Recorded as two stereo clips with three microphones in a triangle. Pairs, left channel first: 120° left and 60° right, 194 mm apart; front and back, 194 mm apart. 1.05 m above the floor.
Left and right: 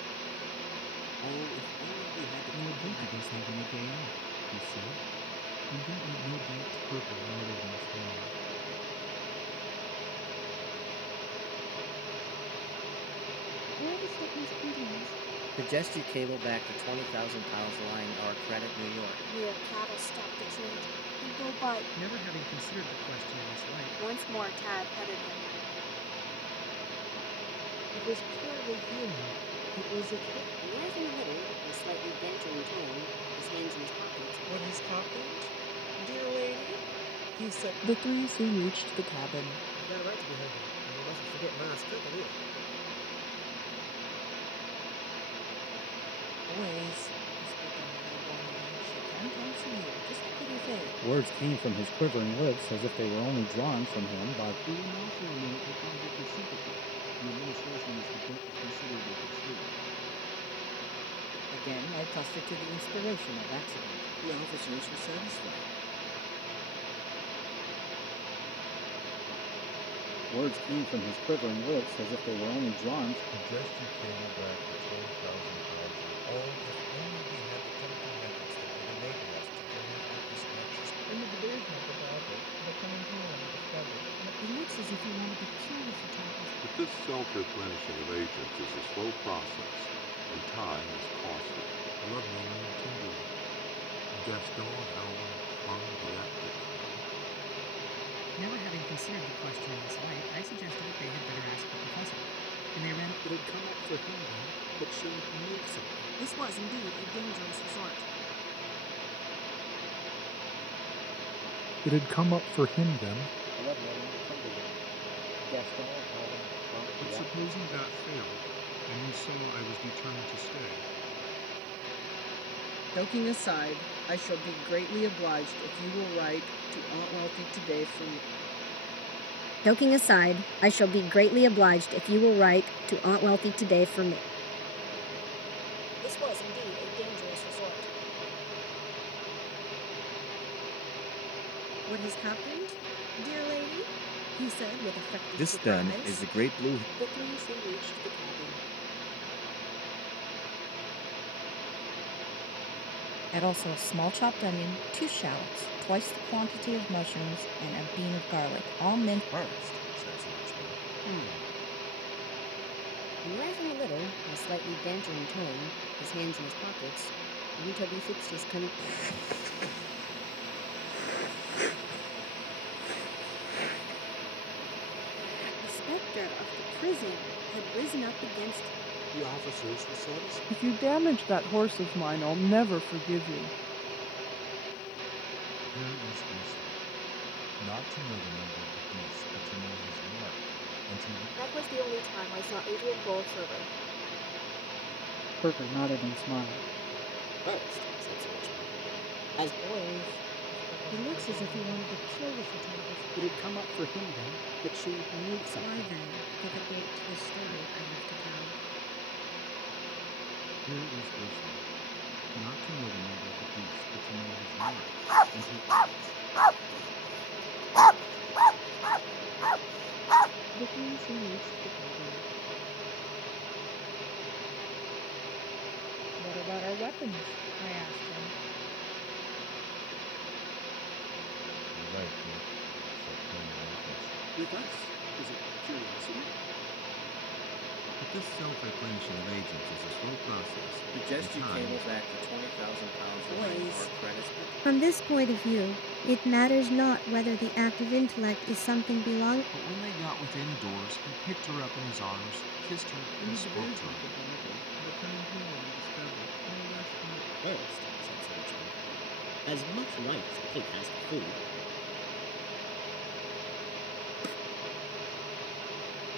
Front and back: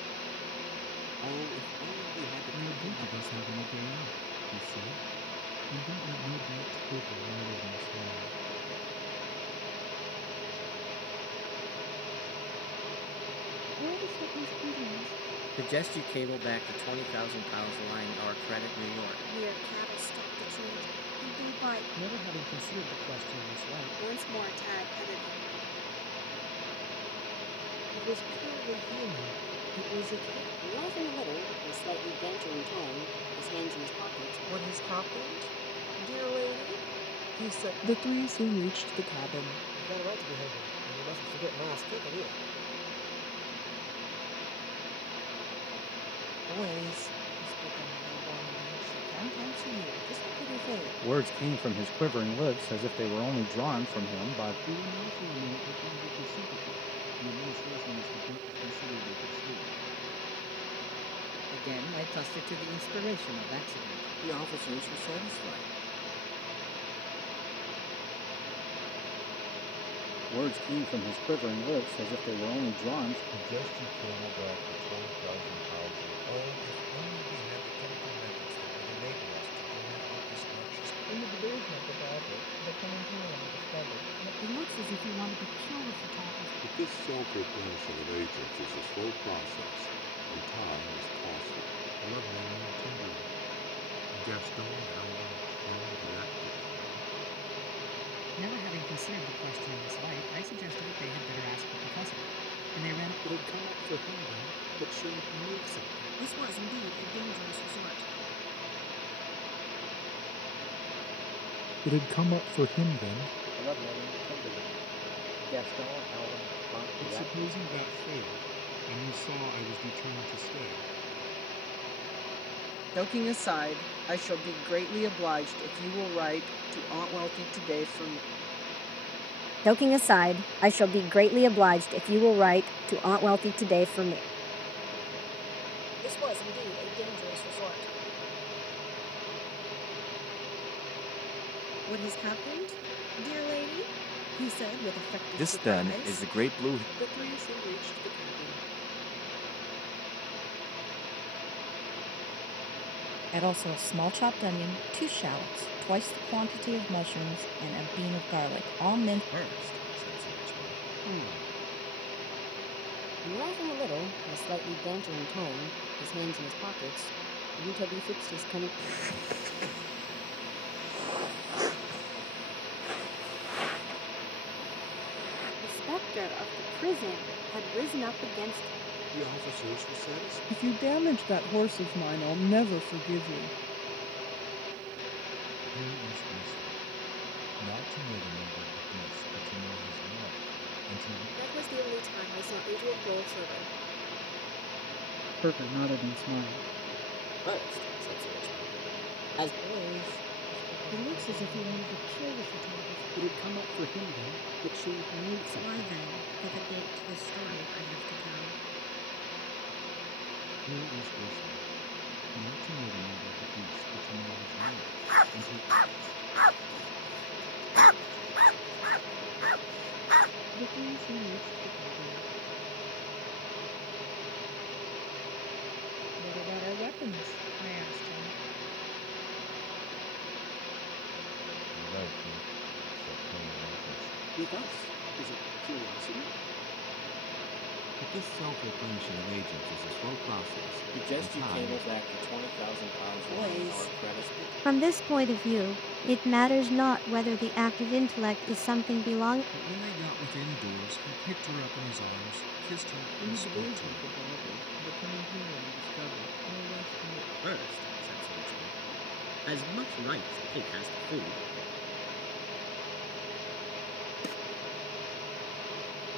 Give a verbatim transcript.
Oh, if only we had the Why purple don't you guys have a day off? He said. And that would no doubt purple rather than small. Where are the Stephens Indians? Adjust your cable back to twenty thousand pounds line or credit New York. Weird cattle stop the train and go by. Never having considered the question in this light. Once more, Tad petted him. It was purely human. It was a kid. Laughing a little, with slightly bantering tone, his hands in his pockets. What has happened, dear lady? He said. The three soon reached the cabin. You've got a right to be hungry, and you mustn't forget Ma's cooking either. Boys, he spoke in a low warning. She can't answer you. Just look at her face. Words came from his quivering lips as if they were only drawn from him, but we will now for a minute return to sympathy. The administration is the bit of considerable pursuit. Again, I trusted to the inspiration of accident. The officers were satisfied. Words came from his quivering lips as if they were only drawn. Adjust your cable back to twenty thousand pounds. Oh, if only we had the chemical methods that would enable us to bring out this noxious. In the debasement about it, the coming home discovered. It looks as if you want to be killed if you talk. But this self-replenishing of agents is a slow process, and time is costly. I love naming them tenderly. Gaston Alvin clung to that picture. Never having considered the question in this light, I suggested that they had better ask the professor. And they ran. It had come up for him then, but showed no something. This was indeed a dangerous resort. It had come up for him then. I love naming them tenderly. Gaston Alvin clung to that. But supposing that failed, and you saw I was determined to stay. Joking aside, I shall be greatly obliged if you will write to Aunt Wealthy today for me. Joking aside, I shall be greatly obliged if you will write to Aunt Wealthy today for me. This was indeed a dangerous resort. What has happened, dear lady? He said with affected This surprise. Then is the great blue. The three soon reached the cabin. Add also a small chopped onion, two shallots, twice the quantity of mushrooms, and a bean of garlic, all minced. First, said Senator. Hmm. Laughing a little, in a slightly bantering tone, his hands in his pockets, Rouletabille fixed his cunning. The specter of the prison had risen up against him. The officers were satisfied. If you damage that horse of mine, I'll never forgive you. Here is wisdom. Not to know the number of the beast, but to know his life. And to... That was the only time I saw Adrian Goldsilver. Perfect nodded and smiled. First, said Sir Richmond. As boys, it looks as if he wanted to kill the photographer. It had come up for him then, but she knew something. Why then, give a date to the story I have to tell. Here is wisdom. Not to know the number of the beast, but to know his life. And to... The three soon reached the cabin. What about our weapons? I asked him. You're right, Nick, said Colonel Rogers. With us? Is it curiosity? But this self-replenishing of agents is a slow process. Adjust your cable back to twenty thousand pounds or credits. From this point of view, it matters not whether the act of intellect is something belonging. But when they got within doors, he picked her up in his arms, kissed her, and spoke to her. First, said Sir Richmond, as much right as a pig has to food.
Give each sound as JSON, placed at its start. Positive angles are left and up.
{"t": 1.2, "sound": "a man speaking", "azimuth_deg": 145}
{"t": 2.5, "sound": "a man speaking", "azimuth_deg": 170}
{"t": 6.9, "sound": "a man speaking", "azimuth_deg": -145}
{"t": 13.7, "sound": "a woman speaking", "azimuth_deg": 150}
{"t": 15.6, "sound": "a man speaking", "azimuth_deg": -20}
{"t": 19.3, "sound": "a woman speaking", "azimuth_deg": -170}
{"t": 22.0, "sound": "a man speaking", "azimuth_deg": 120}
{"t": 24.0, "sound": "a woman speaking", "azimuth_deg": 35}
{"t": 27.9, "sound": "a woman speaking", "azimuth_deg": -155}
{"t": 30.6, "sound": "a woman speaking", "azimuth_deg": -60}
{"t": 34.5, "sound": "a woman speaking", "azimuth_deg": -110}
{"t": 37.8, "sound": "a woman speaking", "azimuth_deg": 55}
{"t": 39.7, "sound": "a man speaking", "azimuth_deg": 125}
{"t": 46.5, "sound": "a woman speaking", "azimuth_deg": -110}
{"t": 51.0, "sound": "a man speaking", "azimuth_deg": 85}
{"t": 54.7, "sound": "a man speaking", "azimuth_deg": 175}
{"t": 61.5, "sound": "a man speaking", "azimuth_deg": 160}
{"t": 64.2, "sound": "a man speaking", "azimuth_deg": -80}
{"t": 70.3, "sound": "a man speaking", "azimuth_deg": 65}
{"t": 73.3, "sound": "a man speaking", "azimuth_deg": 125}
{"t": 76.2, "sound": "a man speaking", "azimuth_deg": 155}
{"t": 81.1, "sound": "a woman speaking", "azimuth_deg": -45}
{"t": 84.4, "sound": "a woman speaking", "azimuth_deg": -100}
{"t": 86.6, "sound": "a man speaking", "azimuth_deg": 35}
{"t": 92.0, "sound": "a man speaking", "azimuth_deg": -175}
{"t": 98.4, "sound": "a man speaking", "azimuth_deg": 145}
{"t": 103.2, "sound": "a man speaking", "azimuth_deg": 145}
{"t": 106.2, "sound": "a woman speaking", "azimuth_deg": -165}
{"t": 111.8, "sound": "a man speaking", "azimuth_deg": 40}
{"t": 113.6, "sound": "a man speaking", "azimuth_deg": -110}
{"t": 117.0, "sound": "a man speaking", "azimuth_deg": 135}
{"t": 123.0, "sound": "a woman speaking", "azimuth_deg": 90}
{"t": 129.7, "sound": "a woman speaking", "azimuth_deg": 105}
{"t": 136.0, "sound": "a woman speaking", "azimuth_deg": 65}
{"t": 141.9, "sound": "a woman speaking", "azimuth_deg": -35}
{"t": 145.4, "sound": "a man speaking", "azimuth_deg": 90}
{"t": 146.9, "sound": "a woman speaking", "azimuth_deg": 5}
{"t": 153.3, "sound": "a woman speaking", "azimuth_deg": 150}
{"t": 159.3, "sound": "a man speaking", "azimuth_deg": -165}
{"t": 161.1, "sound": "a man speaking", "azimuth_deg": 140}
{"t": 163.2, "sound": "a woman speaking", "azimuth_deg": 120}
{"t": 168.8, "sound": "footsteps", "azimuth_deg": 160}
{"t": 175.6, "sound": "a woman speaking", "azimuth_deg": 100}
{"t": 179.1, "sound": "a man speaking", "azimuth_deg": -170}
{"t": 180.5, "sound": "a woman speaking", "azimuth_deg": 35}
{"t": 185.7, "sound": "a man speaking", "azimuth_deg": -135}
{"t": 191.4, "sound": "a woman speaking", "azimuth_deg": -155}
{"t": 195.4, "sound": "a man speaking", "azimuth_deg": -175}
{"t": 197.4, "sound": "a man speaking", "azimuth_deg": 65}
{"t": 199.6, "sound": "a woman speaking", "azimuth_deg": -155}
{"t": 200.9, "sound": "a woman speaking", "azimuth_deg": -135}
{"t": 203.2, "sound": "a man speaking", "azimuth_deg": -150}
{"t": 205.6, "sound": "a woman speaking", "azimuth_deg": 155}
{"t": 210.7, "sound": "a man speaking", "azimuth_deg": -140}
{"t": 214.6, "sound": "a dog barking", "azimuth_deg": -170}
{"t": 220.6, "sound": "a woman speaking", "azimuth_deg": -165}
{"t": 226.2, "sound": "a woman speaking", "azimuth_deg": -145}
{"t": 231.7, "sound": "a man speaking", "azimuth_deg": -35}
{"t": 234.4, "sound": "a man speaking", "azimuth_deg": -55}
{"t": 238.0, "sound": "a man speaking", "azimuth_deg": 125}
{"t": 240.9, "sound": "a man speaking", "azimuth_deg": -50}
{"t": 243.3, "sound": "a woman speaking", "azimuth_deg": 140}
{"t": 244.7, "sound": "a woman speaking", "azimuth_deg": 95}
{"t": 249.5, "sound": "a man speaking", "azimuth_deg": -155}
{"t": 253.2, "sound": "a woman speaking", "azimuth_deg": 115}
{"t": 257.4, "sound": "a man speaking", "azimuth_deg": 170}
{"t": 264.2, "sound": "a drawer", "azimuth_deg": -35}